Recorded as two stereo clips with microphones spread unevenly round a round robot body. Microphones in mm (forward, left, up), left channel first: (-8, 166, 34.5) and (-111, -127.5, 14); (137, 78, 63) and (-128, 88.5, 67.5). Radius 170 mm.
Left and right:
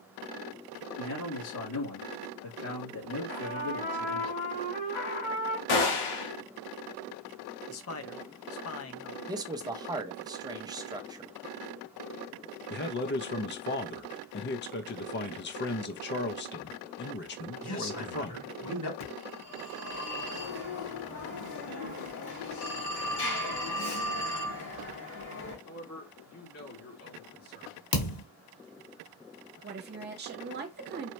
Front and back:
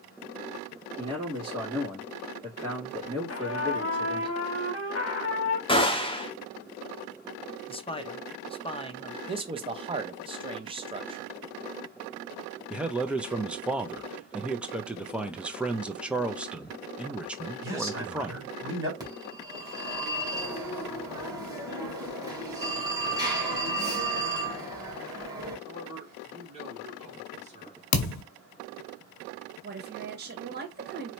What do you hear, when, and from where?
1.0 s a man speaking: 105° left, 2.5 m
3.3 s a trumpet: 40° left, 1.4 m
5.7 s a gunshot: 70° left, 1.4 m
7.7 s a man speaking: 60° left, 0.8 m
9.3 s a man speaking: 150° right, 0.8 m
12.7 s a man speaking: 95° left, 0.7 m
17.6 s a man speaking: 100° left, 3.5 m
19.0 s a phone ringing: 100° left, 2.5 m
25.7 s a man speaking: 110° left, 2 m
27.9 s a thud: 20° left, 0.8 m
29.6 s a woman speaking: 145° right, 1.3 m